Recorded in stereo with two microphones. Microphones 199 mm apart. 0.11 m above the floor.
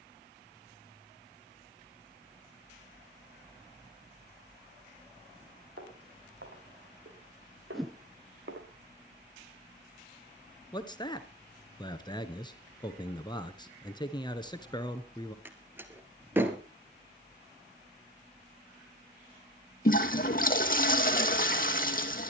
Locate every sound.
5.8 s footsteps: 65° right (ahead or behind), 5 m; by 8.7 s 70° right (ahead or behind), 2.5 m
7.7 s a whoosh: centre (ahead or behind), 0.5 m
10.7 s a man speaking: 20° left (ahead or behind), 1.1 m
15.4 s a door slam: 10° right (ahead or behind), 1.4 m
19.9 s a toilet flushing: 45° left (ahead or behind), 1.6 m